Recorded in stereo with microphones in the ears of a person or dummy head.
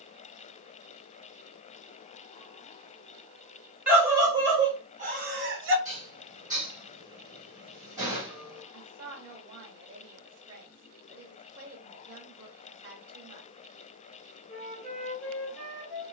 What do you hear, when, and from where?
3.9 s a scream: 15° right (ahead or behind), 1.4 m; by 5.8 s 70° right (ahead or behind), 0.8 m
5.8 s dishes clattering: 25° right (ahead or behind), 1.9 m
8.7 s a woman speaking: 20° right (ahead or behind), 0.8 m
14.5 s a flute: 5° right (ahead or behind), 1.6 m